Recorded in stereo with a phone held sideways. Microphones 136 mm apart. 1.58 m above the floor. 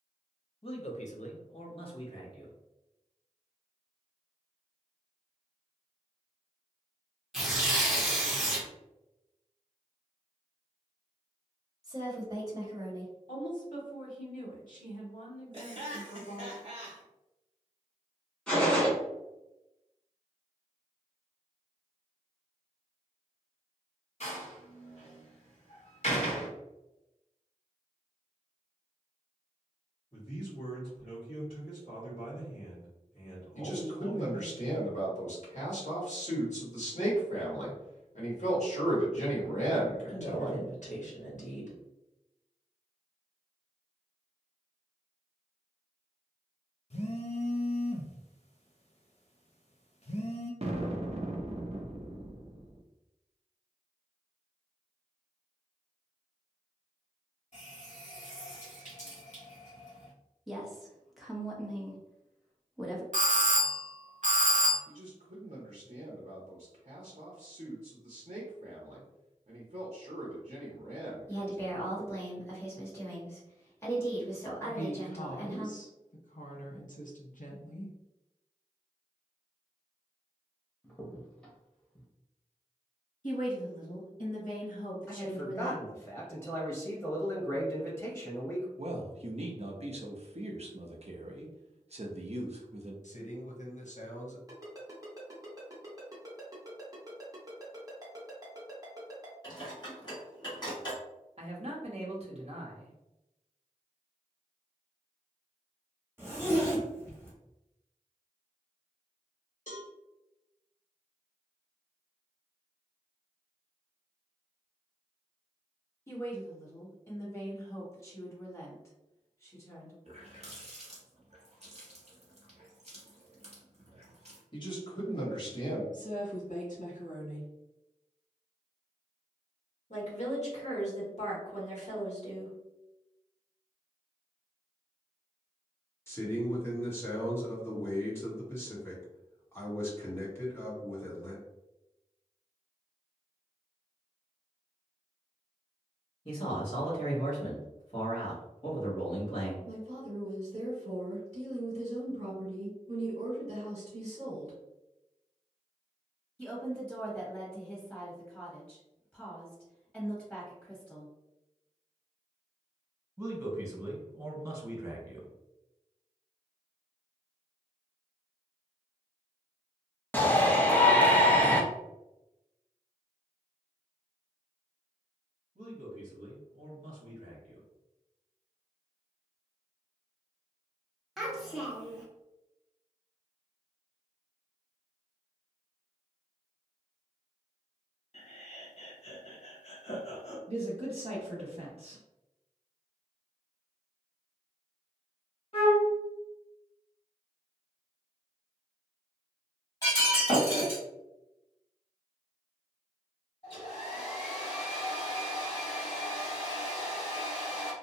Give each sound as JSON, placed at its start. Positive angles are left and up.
{"t": 0.6, "sound": "a man speaking", "side_deg": 40, "distance_m": 0.6}
{"t": 7.3, "sound": "tearing paper", "side_deg": 0, "distance_m": 1.0}
{"t": 11.8, "sound": "a woman speaking", "side_deg": -30, "distance_m": 1.0}
{"t": 13.3, "sound": "a woman speaking", "side_deg": 70, "distance_m": 1.5}
{"t": 15.5, "sound": "laughter", "side_deg": -40, "distance_m": 0.6}
{"t": 18.5, "sound": "a gunshot", "side_deg": 5, "distance_m": 0.9}
{"t": 24.2, "sound": "a door slam", "side_deg": 50, "distance_m": 1.2}
{"t": 30.1, "sound": "a man speaking", "side_deg": 40, "distance_m": 1.3}
{"t": 33.5, "sound": "a man speaking", "side_deg": 60, "distance_m": 1.2}
{"t": 40.1, "sound": "a woman speaking", "side_deg": 65, "distance_m": 1.2}
{"t": 46.9, "sound": "a phone buzzing", "side_deg": 55, "distance_m": 0.5}
{"t": 50.6, "sound": "an explosion", "side_deg": -50, "distance_m": 0.5}
{"t": 57.5, "sound": "a running tap", "side_deg": 60, "distance_m": 1.5}
{"t": 60.5, "sound": "a woman speaking", "side_deg": 0, "distance_m": 0.7}
{"t": 63.1, "sound": "a doorbell", "side_deg": -65, "distance_m": 0.6}
{"t": 64.9, "sound": "a man speaking", "side_deg": -50, "distance_m": 0.7}
{"t": 71.3, "sound": "a woman speaking", "side_deg": 20, "distance_m": 1.3}
{"t": 74.7, "sound": "a woman speaking", "side_deg": 70, "distance_m": 0.7}
{"t": 80.8, "sound": "a crack", "side_deg": 5, "distance_m": 0.8}
{"t": 83.2, "sound": "a woman speaking", "side_deg": 75, "distance_m": 1.6}
{"t": 85.1, "sound": "a man speaking", "side_deg": 15, "distance_m": 0.6}
{"t": 88.8, "sound": "a man speaking", "side_deg": -50, "distance_m": 0.6}
{"t": 93.0, "sound": "a man speaking", "side_deg": 65, "distance_m": 0.6}
{"t": 94.5, "sound": "a ringtone", "side_deg": -25, "distance_m": 1.0}
{"t": 99.4, "sound": "dishes clattering", "side_deg": 30, "distance_m": 1.3}
{"t": 101.4, "sound": "a man speaking", "side_deg": -50, "distance_m": 0.7}
{"t": 106.2, "sound": "a zipper", "side_deg": -20, "distance_m": 1.0}
{"t": 109.7, "sound": "a cowbell", "side_deg": 65, "distance_m": 1.1}
{"t": 116.1, "sound": "a woman speaking", "side_deg": 20, "distance_m": 1.1}
{"t": 120.0, "sound": "a running tap", "side_deg": -50, "distance_m": 1.0}
{"t": 124.5, "sound": "a man speaking", "side_deg": 35, "distance_m": 1.1}
{"t": 125.9, "sound": "a woman speaking", "side_deg": 65, "distance_m": 1.5}
{"t": 129.9, "sound": "a woman speaking", "side_deg": 55, "distance_m": 1.2}
{"t": 136.1, "sound": "a man speaking", "side_deg": 20, "distance_m": 1.0}
{"t": 146.2, "sound": "a man speaking", "side_deg": 40, "distance_m": 1.0}
{"t": 149.7, "sound": "a woman speaking", "side_deg": -60, "distance_m": 1.1}
{"t": 156.4, "sound": "a woman speaking", "side_deg": 10, "distance_m": 1.3}
{"t": 163.2, "sound": "a man speaking", "side_deg": -20, "distance_m": 0.8}
{"t": 170.1, "sound": "a shout", "side_deg": 15, "distance_m": 0.6}
{"t": 175.6, "sound": "a man speaking", "side_deg": -65, "distance_m": 0.9}
{"t": 181.2, "sound": "a child speaking", "side_deg": 0, "distance_m": 1.1}
{"t": 188.1, "sound": "laughter", "side_deg": 55, "distance_m": 0.6}
{"t": 190.5, "sound": "a man speaking", "side_deg": -50, "distance_m": 1.2}
{"t": 195.5, "sound": "a flute", "side_deg": 45, "distance_m": 1.2}
{"t": 199.8, "sound": "breaking glass", "side_deg": 25, "distance_m": 1.9}
{"t": 203.4, "sound": "a hair dryer", "side_deg": 40, "distance_m": 1.8}